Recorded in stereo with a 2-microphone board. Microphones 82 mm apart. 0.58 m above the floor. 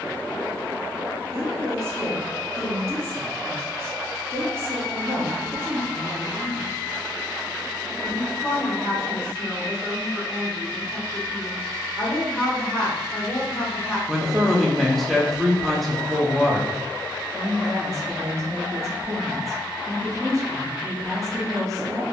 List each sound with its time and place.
1.3 s a woman speaking: 30° right (ahead or behind), 1.0 m
8.0 s a woman speaking: 20° left (ahead or behind), 1.4 m
14.1 s a man speaking: centre (ahead or behind), 0.6 m
17.3 s a woman speaking: 40° right (ahead or behind), 0.8 m